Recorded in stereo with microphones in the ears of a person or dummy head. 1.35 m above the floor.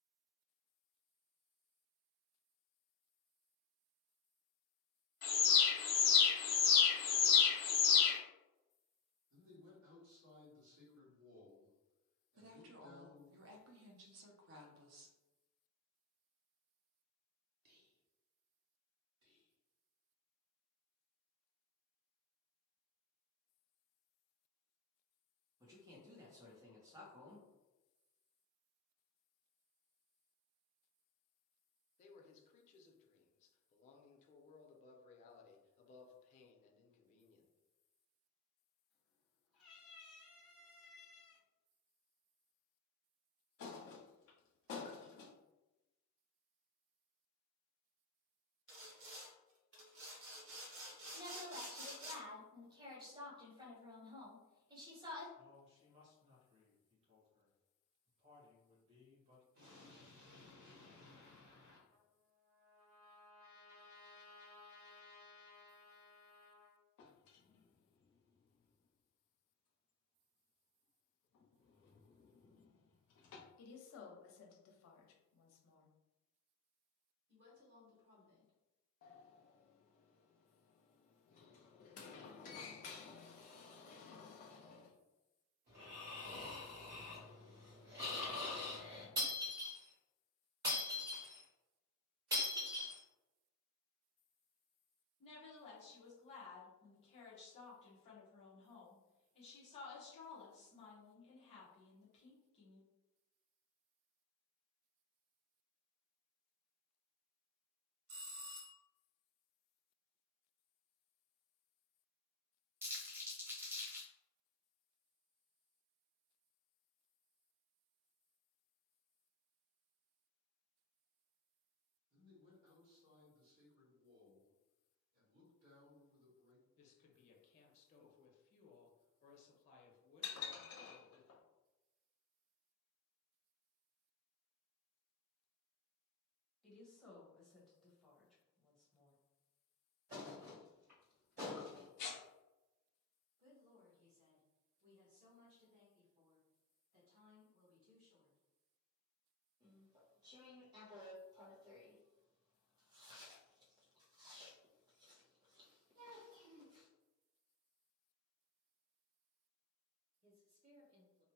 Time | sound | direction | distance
5.2 | an alarm | 40° left (ahead or behind) | 1.2 m
9.3 | a man speaking | 80° right | 1.3 m
12.4 | a woman speaking | 65° right (ahead or behind) | 0.6 m
17.6 | whispering | 45° right (ahead or behind) | 0.6 m
19.2 | whispering | 80° right | 1.5 m
25.6 | a man speaking | 20° right (ahead or behind) | 0.6 m
32.0 | a man speaking | 40° left (ahead or behind) | 0.7 m
38.9 | a cat meowing | centre (ahead or behind) | 1.3 m
43.6 | a thud | 60° left (ahead or behind) | 1.1 m
48.7 | sawing | 60° right (ahead or behind) | 0.8 m
51.1 | a woman speaking | 20° right (ahead or behind) | 0.7 m
55.4 | a man speaking | 35° right (ahead or behind) | 1.2 m
59.5 | an explosion | 85° right | 1.5 m
61.9 | a trumpet | 65° right (ahead or behind) | 1.1 m
67.0 | a drawer | 60° left (ahead or behind) | 0.9 m
73.6 | a woman speaking | 80° left | 0.9 m
77.3 | a woman speaking | 60° right (ahead or behind) | 1.6 m
79.0 | a sliding door | 40° left (ahead or behind) | 0.5 m
85.7 | snoring | 45° right (ahead or behind) | 1.7 m
89.2 | breaking glass | 20° right (ahead or behind) | 0.8 m
95.2 | a woman speaking | 30° left (ahead or behind) | 1.1 m
108.1 | a bell | 60° right (ahead or behind) | 1.2 m
112.8 | crumpling | 15° right (ahead or behind) | 0.5 m
122.1 | a man speaking | 50° right (ahead or behind) | 1.5 m
126.8 | a woman speaking | 40° left (ahead or behind) | 0.9 m
130.2 | dishes clattering | 70° left (ahead or behind) | 0.9 m
136.6 | a woman speaking | centre (ahead or behind) | 0.9 m
140.1 | a thud | 45° right (ahead or behind) | 1.7 m
142.0 | tearing paper | 55° left (ahead or behind) | 0.9 m
143.4 | a woman speaking | 45° right (ahead or behind) | 1.2 m
149.6 | chewing | 20° right (ahead or behind) | 0.5 m
155.9 | a child speaking | 50° right (ahead or behind) | 0.6 m
160.2 | a woman speaking | 30° right (ahead or behind) | 0.6 m